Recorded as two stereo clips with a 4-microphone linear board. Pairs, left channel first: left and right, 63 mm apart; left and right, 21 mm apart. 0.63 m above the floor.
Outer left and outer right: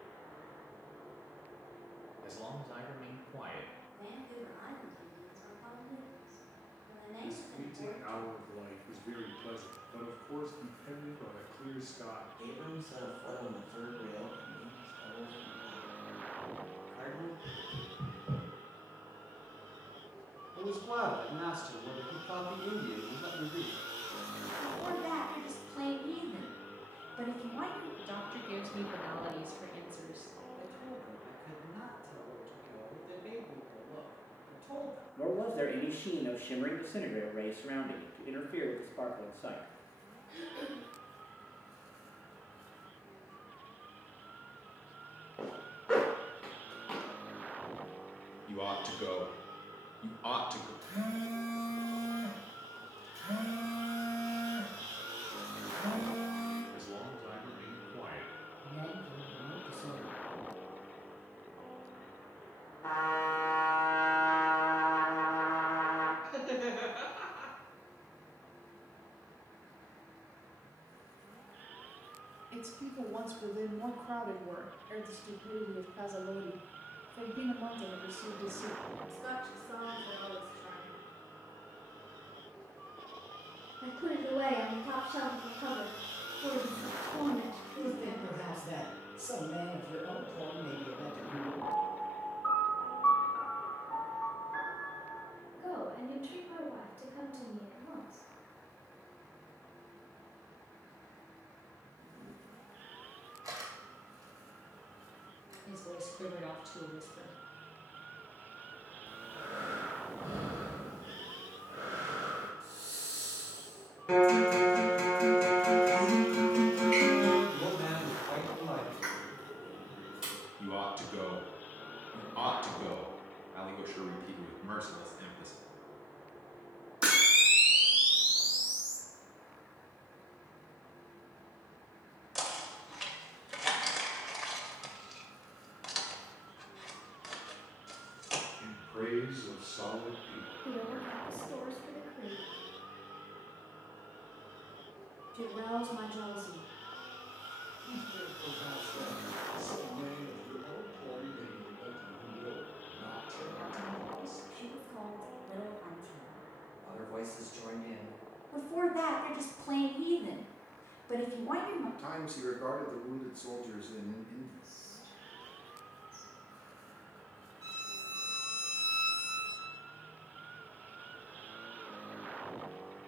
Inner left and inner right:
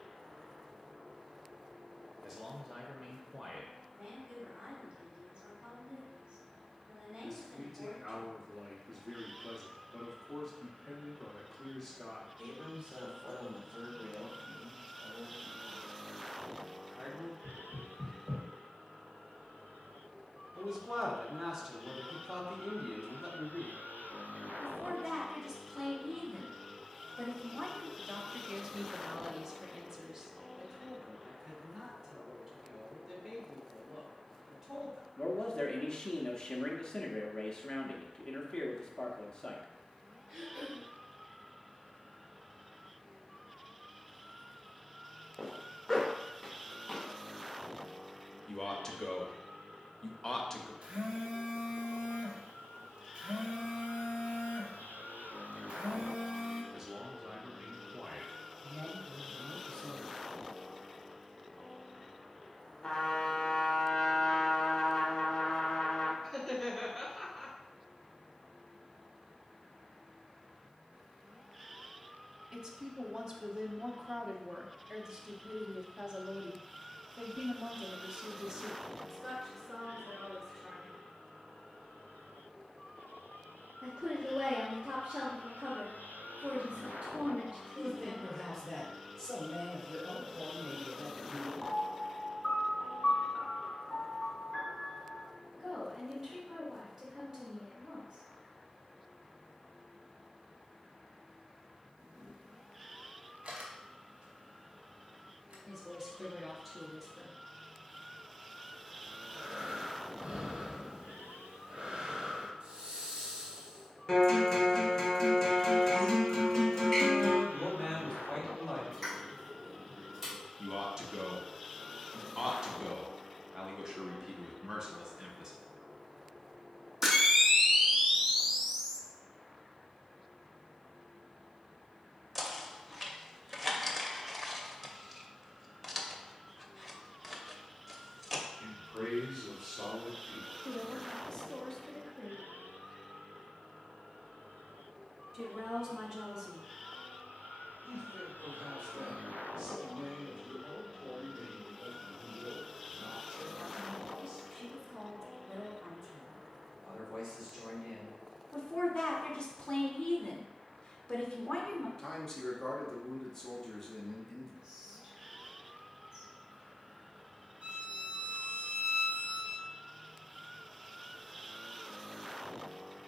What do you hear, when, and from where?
2.2 s a man speaking: 15° right (ahead or behind), 0.6 m
3.9 s a woman speaking: 45° right (ahead or behind), 1.2 m
7.2 s a man speaking: centre (ahead or behind), 1.2 m
12.4 s a man speaking: 45° right (ahead or behind), 1.7 m
17.4 s knocking: 20° right (ahead or behind), 1.9 m
20.6 s a man speaking: 25° right (ahead or behind), 0.7 m
24.6 s a woman speaking: 15° right (ahead or behind), 1.1 m
28.0 s a woman speaking: 30° right (ahead or behind), 0.6 m
30.6 s a man speaking: 30° right (ahead or behind), 1.3 m
35.2 s a man speaking: 35° left (ahead or behind), 0.6 m
40.3 s throat clearing: 20° right (ahead or behind), 2 m
45.4 s a zipper: 10° left (ahead or behind), 0.6 m
48.5 s a man speaking: 20° left (ahead or behind), 0.6 m
50.8 s a phone buzzing: 65° right (ahead or behind), 0.6 m
56.7 s a man speaking: 25° right (ahead or behind), 0.6 m
58.6 s a man speaking: 35° left (ahead or behind), 1.2 m
62.8 s a trumpet: 40° left (ahead or behind), 0.7 m
66.2 s laughter: 5° right (ahead or behind), 1.4 m
72.5 s a woman speaking: 40° right (ahead or behind), 0.6 m
79.1 s a woman speaking: centre (ahead or behind), 0.9 m
83.8 s a woman speaking: 50° right (ahead or behind), 1.3 m
87.8 s a man speaking: 10° right (ahead or behind), 2 m
91.6 s a piano: 20° left (ahead or behind), 1.5 m
95.5 s a woman speaking: 30° right (ahead or behind), 1.7 m
102.0 s a camera shutter: 65° right (ahead or behind), 0.7 m
105.7 s a woman speaking: 5° right (ahead or behind), 0.8 m
109.1 s breathing: 65° right (ahead or behind), 1.2 m
112.6 s a hiss: 65° right (ahead or behind), 1.3 m
114.1 s a guitar: 10° left (ahead or behind), 2.0 m
117.5 s a man speaking: 25° left (ahead or behind), 1.1 m
118.9 s a pop: 15° right (ahead or behind), 1.9 m
120.6 s a man speaking: 30° right (ahead or behind), 0.9 m
127.0 s a camera shutter: 20° right (ahead or behind), 0.8 m
132.3 s knocking: centre (ahead or behind), 0.5 m
138.6 s a man speaking: 10° right (ahead or behind), 1.5 m
140.7 s a woman speaking: 20° left (ahead or behind), 0.6 m
145.3 s a woman speaking: 30° right (ahead or behind), 1.0 m
147.8 s a man speaking: 45° right (ahead or behind), 1.7 m
154.5 s a woman speaking: 25° right (ahead or behind), 1.0 m
156.8 s a man speaking: 30° right (ahead or behind), 1.3 m
158.5 s a woman speaking: 45° left (ahead or behind), 0.9 m
162.0 s a man speaking: 20° left (ahead or behind), 0.8 m
164.6 s whispering: 40° right (ahead or behind), 0.9 m
167.6 s a violin: 80° right, 1.0 m